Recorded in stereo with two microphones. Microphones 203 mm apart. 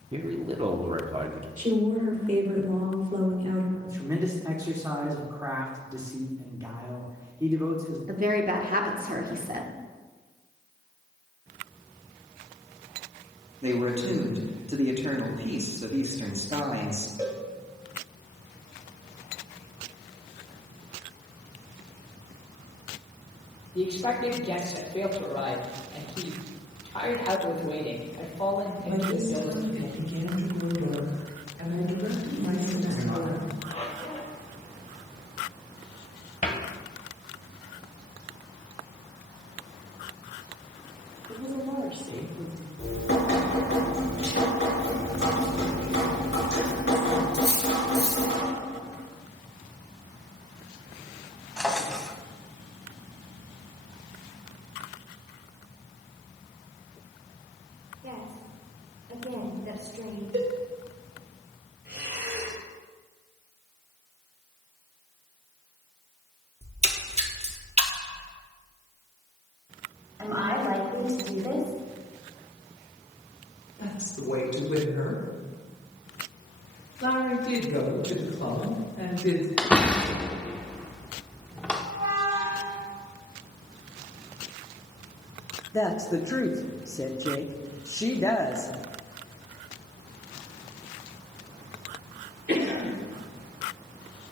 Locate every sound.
0.1 s a man speaking: 30° right (ahead or behind), 0.7 m
1.6 s a woman speaking: 40° right (ahead or behind), 1.9 m
3.8 s a man speaking: 15° right (ahead or behind), 1.3 m
8.1 s a woman speaking: 45° right (ahead or behind), 0.9 m
13.6 s a man speaking: 30° right (ahead or behind), 1.2 m
17.2 s a cowbell: 15° right (ahead or behind), 1.0 m
23.7 s a man speaking: 30° left (ahead or behind), 2 m
28.9 s a woman speaking: 70° right (ahead or behind), 2.5 m
32.4 s a man speaking: 65° right (ahead or behind), 2.5 m
33.7 s a squeak: 35° left (ahead or behind), 0.8 m
36.4 s a cupboard door: 40° left (ahead or behind), 1.1 m
41.3 s a woman speaking: 25° right (ahead or behind), 1.4 m
42.8 s dripping: 80° left, 4 m
47.3 s cutlery clinking: 55° left (ahead or behind), 2.5 m
51.6 s a drawer: 5° left (ahead or behind), 1.1 m
58.0 s a woman speaking: 55° right (ahead or behind), 1.9 m
60.3 s a cowbell: 55° right (ahead or behind), 1.3 m
61.9 s breathing: 55° right (ahead or behind), 2 m
66.6 s a splash: 30° right (ahead or behind), 0.9 m
70.2 s a woman speaking: 15° right (ahead or behind), 2.5 m
73.8 s a woman speaking: 65° left (ahead or behind), 2 m
79.6 s a door slam: 5° left (ahead or behind), 0.8 m
81.8 s a squeak: 90° right, 3.5 m
85.7 s a woman speaking: 15° left (ahead or behind), 0.7 m
92.5 s a cough: 55° right (ahead or behind), 3.5 m